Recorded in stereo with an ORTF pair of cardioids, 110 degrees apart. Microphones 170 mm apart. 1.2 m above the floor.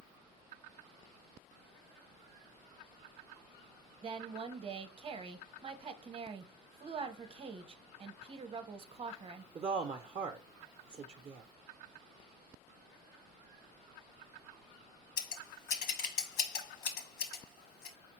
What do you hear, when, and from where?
4.0 s a woman speaking: 35° right, 0.8 m
9.6 s a woman speaking: 35° right, 0.5 m
15.2 s scissors: 70° left, 1.0 m